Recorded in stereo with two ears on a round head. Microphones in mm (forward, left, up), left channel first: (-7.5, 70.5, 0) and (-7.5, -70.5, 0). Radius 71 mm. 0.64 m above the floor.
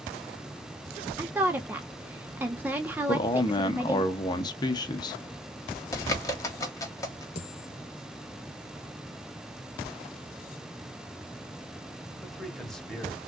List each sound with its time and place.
1.2 s a woman speaking: 10° right (ahead or behind), 0.5 m
3.1 s a man speaking: 25° left (ahead or behind), 0.6 m
5.9 s a bird: 20° left (ahead or behind), 1.3 m
7.3 s a dropped coin: 50° left (ahead or behind), 0.8 m
12.2 s a man speaking: 5° left (ahead or behind), 1.3 m